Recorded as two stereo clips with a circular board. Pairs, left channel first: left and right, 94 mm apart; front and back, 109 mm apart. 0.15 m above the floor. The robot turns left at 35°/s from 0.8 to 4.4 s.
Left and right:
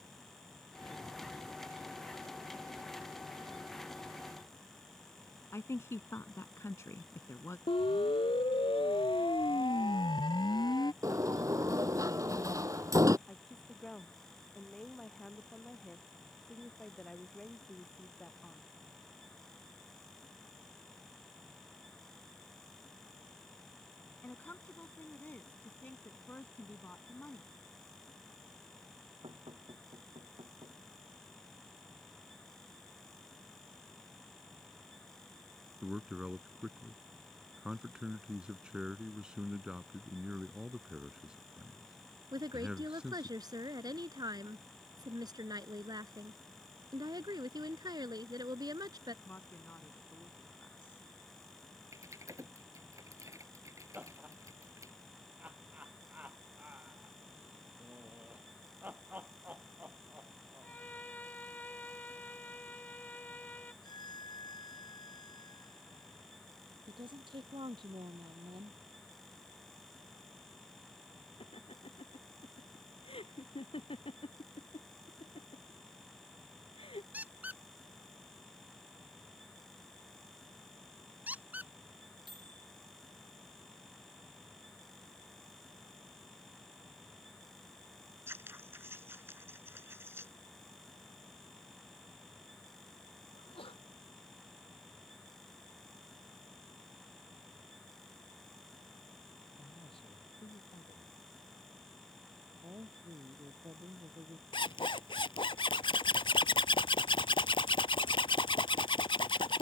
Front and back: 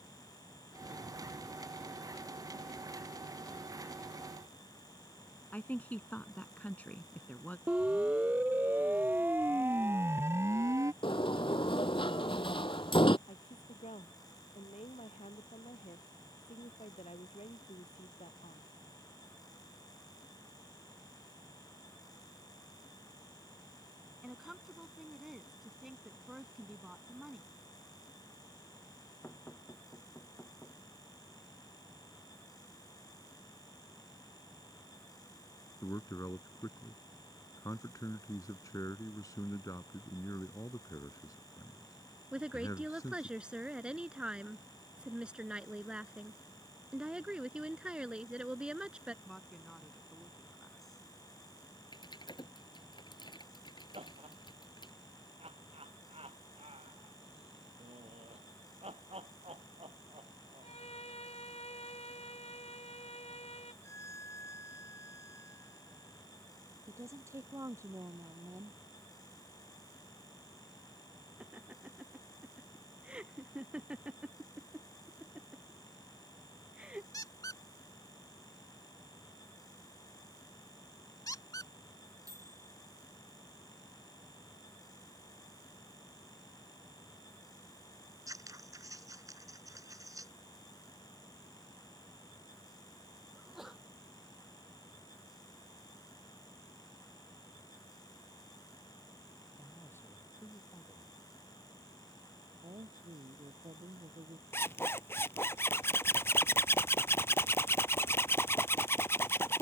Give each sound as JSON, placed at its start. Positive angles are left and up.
{"t": 5.5, "sound": "a woman speaking", "azimuth_deg": 65}
{"t": 7.7, "sound": "a siren", "azimuth_deg": 100}
{"t": 11.0, "sound": "a sliding door", "azimuth_deg": -35}
{"t": 13.3, "sound": "a woman speaking", "azimuth_deg": 5}
{"t": 24.2, "sound": "a woman speaking", "azimuth_deg": 100}
{"t": 29.2, "sound": "knocking", "azimuth_deg": -70}
{"t": 35.8, "sound": "a man speaking", "azimuth_deg": -15}
{"t": 42.3, "sound": "a woman speaking", "azimuth_deg": -105}
{"t": 49.2, "sound": "a woman speaking", "azimuth_deg": 85}
{"t": 51.9, "sound": "typing on a keyboard", "azimuth_deg": -40}
{"t": 53.9, "sound": "laughter", "azimuth_deg": -160}
{"t": 60.6, "sound": "a violin", "azimuth_deg": 15}
{"t": 63.8, "sound": "a violin", "azimuth_deg": 60}
{"t": 66.9, "sound": "a woman speaking", "azimuth_deg": -120}
{"t": 71.4, "sound": "laughter", "azimuth_deg": 100}
{"t": 77.1, "sound": "a squeak", "azimuth_deg": -30}
{"t": 82.3, "sound": "a microwave", "azimuth_deg": -125}
{"t": 88.3, "sound": "scissors", "azimuth_deg": -140}
{"t": 93.3, "sound": "a sneeze", "azimuth_deg": 95}
{"t": 99.6, "sound": "a man speaking", "azimuth_deg": 65}
{"t": 102.6, "sound": "a woman speaking", "azimuth_deg": -145}
{"t": 104.5, "sound": "a zipper", "azimuth_deg": 65}